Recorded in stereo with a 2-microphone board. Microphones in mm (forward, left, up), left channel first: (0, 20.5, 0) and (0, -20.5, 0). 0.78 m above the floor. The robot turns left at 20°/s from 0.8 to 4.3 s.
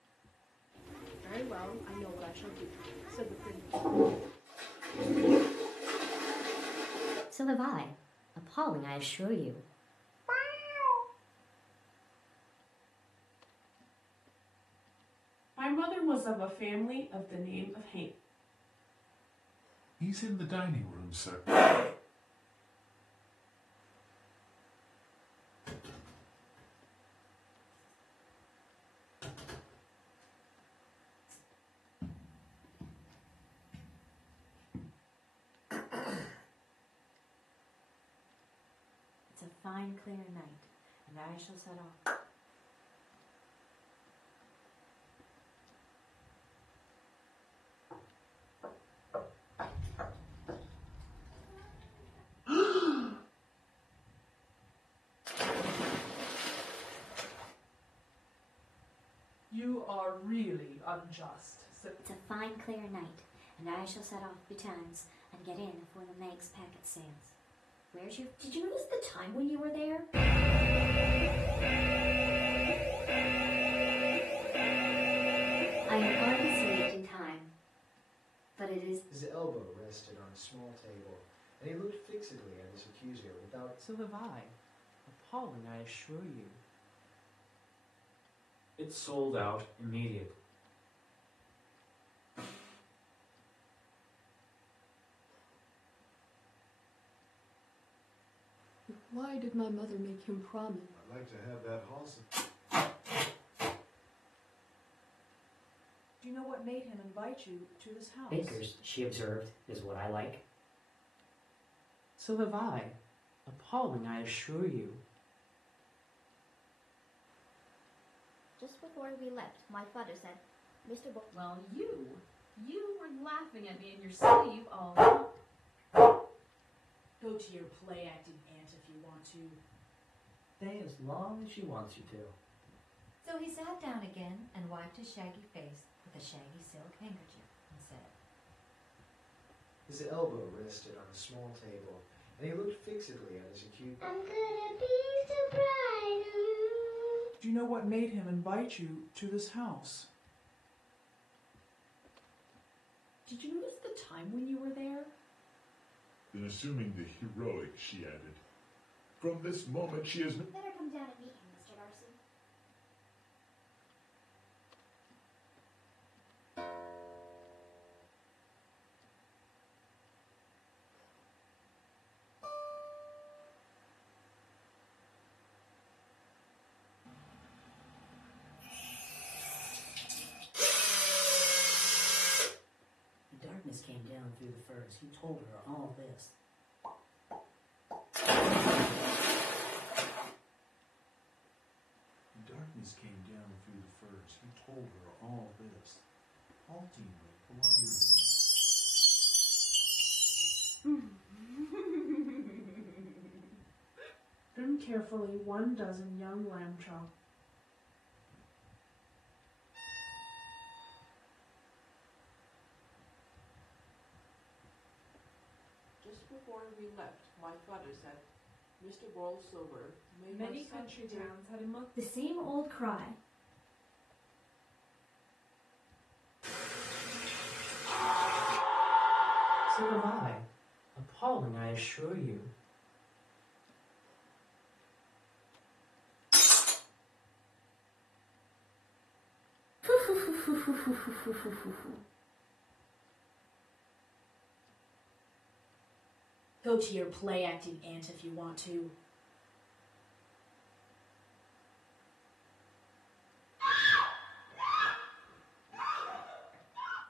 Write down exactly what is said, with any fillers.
Very well. I know what I shall do, said the prince. So have I. Appalling, I assure you. My mother was of a family of the name of Hank. He's in the dining room, sir. It's a fine, clear night, and I shall set off. You are really unjust. It's a fine, clear night, and I shall set off betimes and get in before the Meg's packet sails. Where's your... Did you notice the time when you were there? I am hardly saved in time, but it is... His elbow rested on a small table, and he looked fixedly at his accuser without... So have I. Appalling, I assure you. It sold out immediately. Why did my mother make him promise? I'd like to have that horse. Do you know what made him invite you to this house? Bakers, she observed, is what I like. So have I. Appalling, I assure you. Just before we left, my father said, Mister Bo... Well, you, you were laughing at me in your sleep all night. Go to your play-acting aunt if you want to. Stay as long as she wants you to. So he sat down again and wiped his shaggy face with a shaggy silk handkerchief and said... His elbow rested on a small table, and he looked fixedly at his acute... I'm gonna be surprised. Do you know what made him invite you to this house? Did you notice the time when you were there? Then assuming the heroic, she added, from this moment she has... Better come down and meet him, Mister Darcy. Came down through the firs. He told her all this. Darkness came down through the firs. He told her all this. Haltingly, wondering. Trim carefully one dozen young lamb chop. Before we left, my father said, Mister Bolsover may Many country towns had a month. The same old cry. So have I. Appalling, I assure you. Go to your play-acting aunt if you want to.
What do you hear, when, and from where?
1.2 s a woman speaking: 90° left, 0.5 m; by 3.6 s 40° left, 0.5 m
3.7 s a toilet flushing: 45° right (ahead or behind), 1.0 m; by 7.2 s 35° right (ahead or behind), 1.0 m
7.3 s a woman speaking: centre (ahead or behind), 0.6 m
10.3 s a cat meowing: 20° right (ahead or behind), 1.0 m
15.6 s a woman speaking: 70° left (ahead or behind), 2 m
20.0 s a man speaking: 15° left (ahead or behind), 0.7 m
21.5 s a scream: 30° left (ahead or behind), 0.6 m
25.7 s a clunk: 60° left (ahead or behind), 1.9 m
32.0 s footsteps: 45° left (ahead or behind), 1.2 m; by 34.9 s 30° right (ahead or behind), 1.0 m
35.7 s throat clearing: 10° left (ahead or behind), 0.6 m
39.3 s a woman speaking: 45° left (ahead or behind), 0.8 m
42.1 s a clap: 20° left (ahead or behind), 1.3 m
47.9 s knocking: 50° left (ahead or behind), 1.1 m
49.6 s a child speaking: 35° left (ahead or behind), 1.4 m
52.5 s breathing: 35° left (ahead or behind), 2.5 m
55.3 s a splash: 25° left (ahead or behind), 0.5 m
59.5 s a woman speaking: 60° left (ahead or behind), 1.8 m
62.0 s a woman speaking: 25° left (ahead or behind), 0.7 m
68.4 s a woman speaking: 60° left (ahead or behind), 1.6 m
70.1 s an alarm: 65° left (ahead or behind), 1.1 m
75.9 s a woman speaking: 30° left (ahead or behind), 2.5 m
79.1 s a man speaking: 25° left (ahead or behind), 1.5 m
83.8 s a woman speaking: 15° left (ahead or behind), 0.6 m
88.8 s a man speaking: 35° left (ahead or behind), 2.5 m
92.4 s a snare drum: 30° left (ahead or behind), 2 m
98.9 s a woman speaking: 10° left (ahead or behind), 0.5 m
100.9 s a man speaking: 55° left (ahead or behind), 2.5 m
102.3 s tape being pulled: 35° left (ahead or behind), 2 m
106.2 s a woman speaking: 25° left (ahead or behind), 0.8 m
108.3 s a man speaking: 35° left (ahead or behind), 1.2 m
112.2 s a woman speaking: 25° right (ahead or behind), 0.6 m
118.6 s a woman speaking: 35° left (ahead or behind), 0.6 m
121.3 s a woman speaking: 30° left (ahead or behind), 2 m
124.2 s a dog barking: 10° left (ahead or behind), 1.2 m
127.2 s a woman speaking: 45° left (ahead or behind), 1.0 m
130.6 s a man speaking: 45° left (ahead or behind), 1.9 m
133.2 s a woman speaking: 25° right (ahead or behind), 0.9 m
139.9 s a man speaking: 60° left (ahead or behind), 2.5 m
144.0 s singing: 5° left (ahead or behind), 0.6 m
147.4 s a woman speaking: 15° left (ahead or behind), 0.8 m
153.3 s a woman speaking: 40° left (ahead or behind), 0.7 m
156.3 s a man speaking: 50° left (ahead or behind), 0.9 m
160.5 s a woman speaking: 15° left (ahead or behind), 1.3 m
166.6 s a guitar: 45° left (ahead or behind), 0.9 m
172.4 s a guitar: 15° left (ahead or behind), 1.7 m
177.1 s a running tap: 65° left (ahead or behind), 1.3 m
180.5 s a drill: 20° right (ahead or behind), 1.0 m
183.3 s a man speaking: 60° left (ahead or behind), 1.6 m
186.8 s a pop: 25° left (ahead or behind), 1.7 m
188.2 s a splash: 60° left (ahead or behind), 0.7 m
192.3 s a man speaking: 30° left (ahead or behind), 1.2 m
197.6 s a chime: 15° left (ahead or behind), 0.8 m
200.8 s laughter: centre (ahead or behind), 0.9 m
204.6 s a woman speaking: 35° left (ahead or behind), 1.9 m
209.7 s a violin: 35° left (ahead or behind), 2 m
216.0 s a woman speaking: 45° left (ahead or behind), 1.6 m
220.3 s a woman speaking: 35° left (ahead or behind), 2.0 m
222.0 s a woman speaking: 15° left (ahead or behind), 1.8 m
226.4 s a running tap: 35° left (ahead or behind), 1.6 m
227.8 s a scream: 30° left (ahead or behind), 1.7 m
229.7 s a woman speaking: 50° left (ahead or behind), 2.5 m
236.3 s breaking glass: 55° left (ahead or behind), 2 m
239.8 s laughter: 35° right (ahead or behind), 1.0 m
246.6 s a woman speaking: 20° left (ahead or behind), 1.5 m
253.6 s a scream: 40° left (ahead or behind), 1.7 m